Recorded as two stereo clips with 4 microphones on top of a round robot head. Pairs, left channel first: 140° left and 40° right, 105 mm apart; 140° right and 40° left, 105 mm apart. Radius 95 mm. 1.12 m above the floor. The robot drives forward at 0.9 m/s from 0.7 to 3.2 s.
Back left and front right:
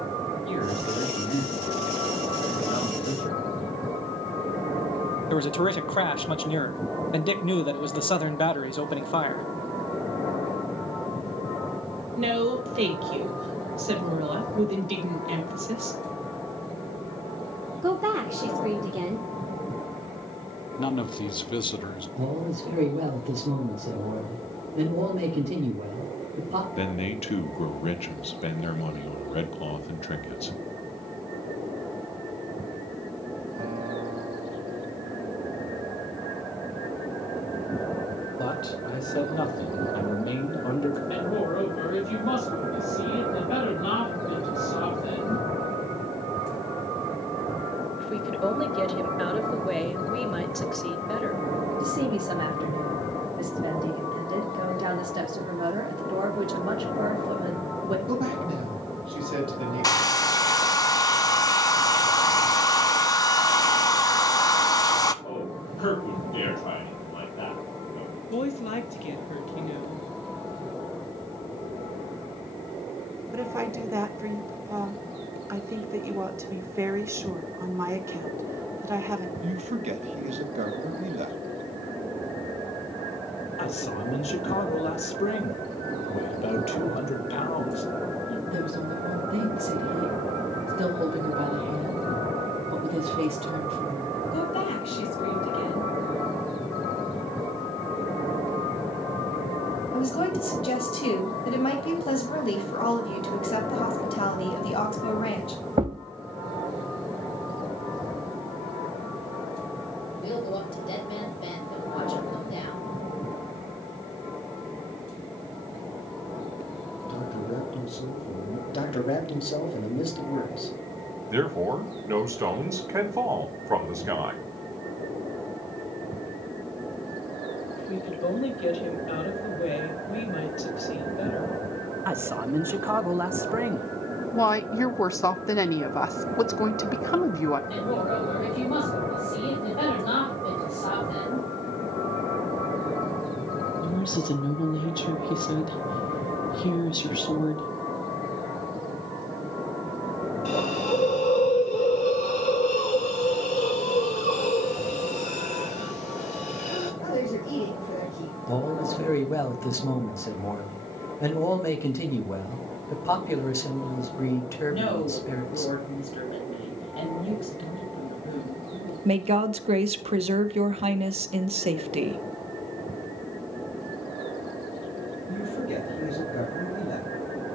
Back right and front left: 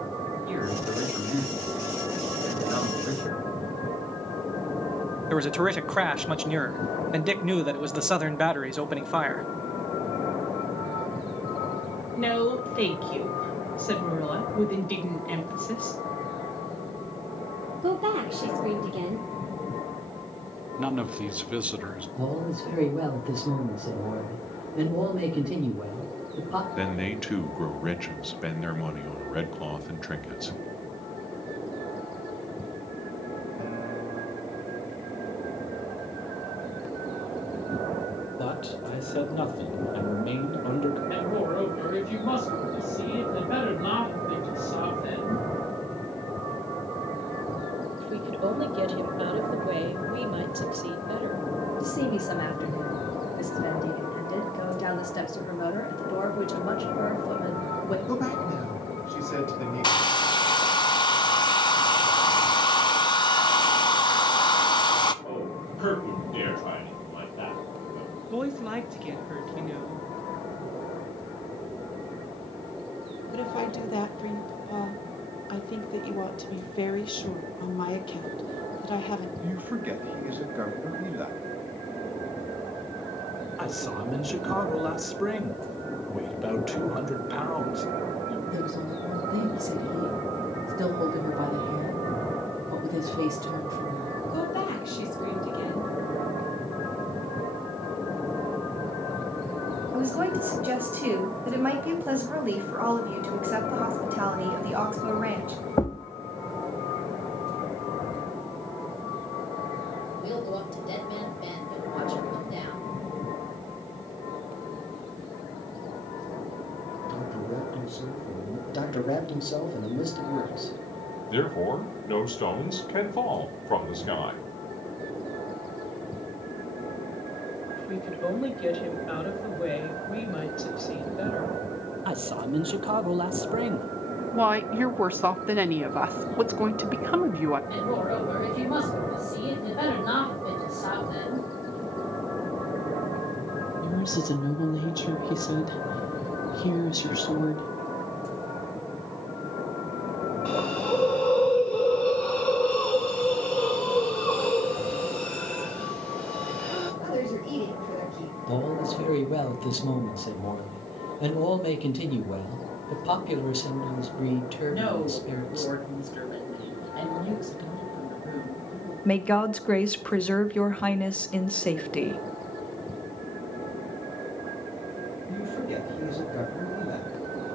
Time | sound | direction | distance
0.5 | a man speaking | 115° left | 3.5 m
5.3 | a man speaking | 125° left | 0.9 m
12.2 | a woman speaking | 65° right | 3 m
17.8 | a woman speaking | 15° left | 1.2 m
20.8 | a man speaking | 115° left | 0.9 m
22.2 | a man speaking | 45° right | 3.5 m
26.8 | a man speaking | 135° left | 0.9 m
33.6 | a guitar | 5° left | 4 m
38.4 | a man speaking | 170° right | 2 m
41.1 | a woman speaking | 155° left | 5 m
48.0 | a woman speaking | 55° left | 1.5 m
51.8 | a woman speaking | 85° right | 2 m
58.1 | a man speaking | 70° right | 4 m
59.8 | a hair dryer | 170° right | 0.7 m
65.2 | a man speaking | 175° left | 5.5 m
68.3 | a woman speaking | 125° left | 1.2 m
73.3 | a woman speaking | 105° right | 1.5 m
79.4 | a man speaking | 35° right | 1.1 m
83.6 | a man speaking | 130° left | 1.9 m
88.5 | a woman speaking | 15° right | 4 m
94.3 | a woman speaking | 165° left | 6 m
99.9 | a woman speaking | 110° left | 2.5 m
105.8 | a thud | 80° right | 0.9 m
110.2 | a woman speaking | straight behind | 4.5 m
117.0 | a man speaking | 160° left | 5.5 m
118.7 | a man speaking | 175° left | 3 m
121.3 | a man speaking | 100° right | 2 m
127.8 | a woman speaking | 140° left | 2.5 m
132.1 | a man speaking | 25° left | 0.9 m
134.3 | a woman speaking | 100° left | 0.7 m
137.7 | a woman speaking | 165° left | 4.5 m
143.8 | a woman speaking | 175° left | 1.0 m
150.4 | a hiss | 145° left | 0.9 m
157.0 | a woman speaking | straight behind | 4 m
158.5 | a man speaking | 155° right | 2 m
164.7 | a woman speaking | 170° left | 8 m
169.1 | a woman speaking | 60° right | 0.9 m
175.3 | a man speaking | 155° left | 6.5 m